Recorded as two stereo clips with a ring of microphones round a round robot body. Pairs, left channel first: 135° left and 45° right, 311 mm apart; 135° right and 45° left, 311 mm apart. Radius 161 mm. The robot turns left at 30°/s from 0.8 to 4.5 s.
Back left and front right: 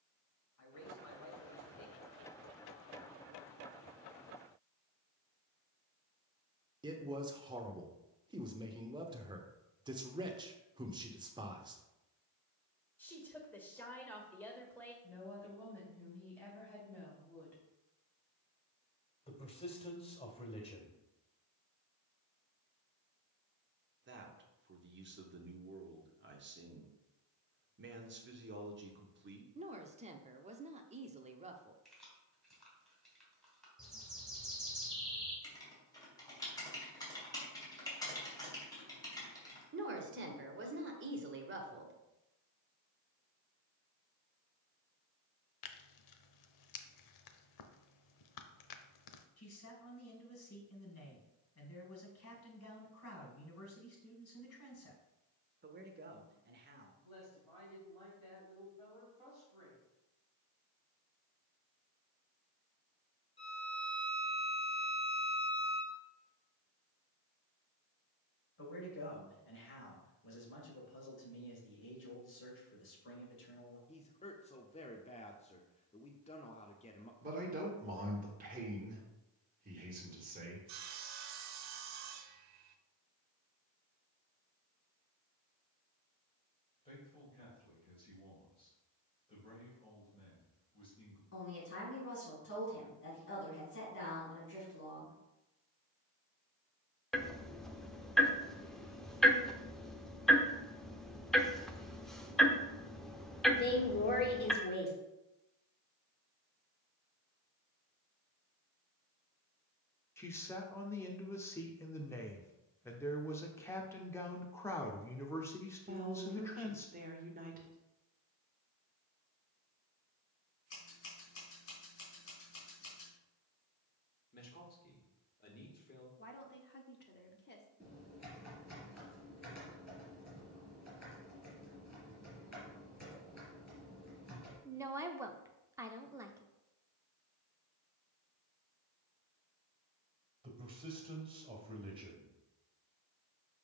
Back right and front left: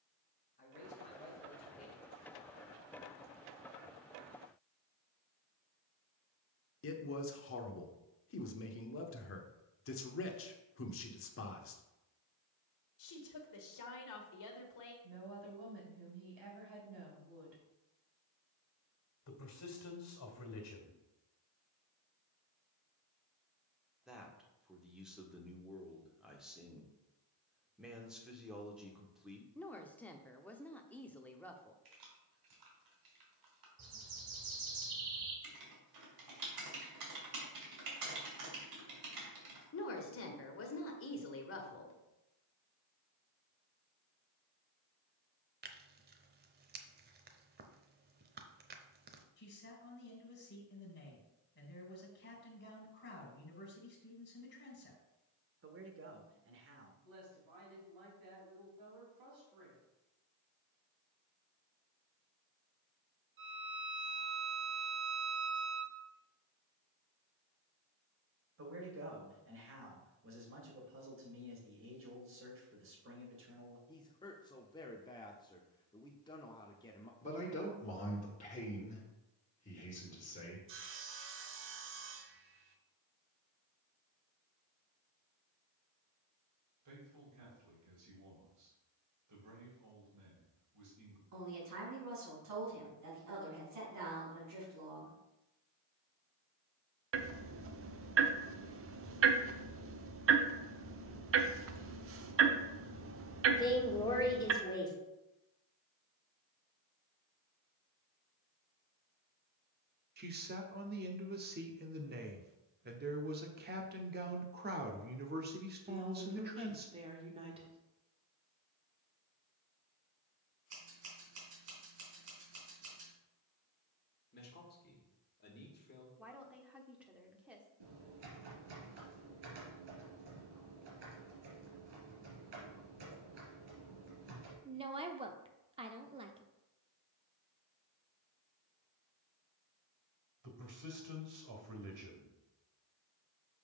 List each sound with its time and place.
0.6 s a man speaking: 165° left, 2 m; by 2.0 s 125° left, 2 m
6.8 s a man speaking: 115° right, 1.0 m
13.0 s a woman speaking: 140° right, 1.5 m
15.0 s a woman speaking: 50° left, 3 m
19.3 s a man speaking: 155° right, 2 m
24.1 s a man speaking: 40° right, 1.3 m
29.6 s a woman speaking: 60° right, 0.8 m
31.9 s keys jangling: 45° left, 2.5 m
33.8 s a bird: 45° left, 3 m
35.4 s writing: 55° left, 2.5 m
39.7 s a woman speaking: 95° right, 1.5 m
45.6 s tearing paper: 105° left, 0.8 m
49.4 s a man speaking: 175° left, 1.9 m
55.6 s a man speaking: 5° left, 1.2 m
57.0 s a woman speaking: 55° left, 3 m
63.4 s a violin: 60° left, 2.5 m
68.6 s a man speaking: 90° left, 2.5 m
73.9 s a man speaking: 170° left, 0.7 m
77.2 s a man speaking: 85° right, 1.5 m
80.7 s sawing: 10° right, 0.7 m
86.8 s a man speaking: 65° left, 2.5 m
91.3 s a woman speaking: 80° left, 4 m
97.1 s ticking: 45° left, 0.7 m
103.5 s a woman speaking: 160° left, 1.5 m
110.2 s a man speaking: 60° left, 1.0 m
115.9 s a woman speaking: 10° right, 1.3 m
120.7 s scissors: 85° left, 3.5 m
124.3 s a man speaking: straight behind, 1.8 m
126.2 s a woman speaking: 125° left, 1.2 m
127.8 s typing on a keyboard: 45° left, 3.5 m
134.7 s a woman speaking: 15° left, 0.7 m
140.4 s a man speaking: 25° left, 2 m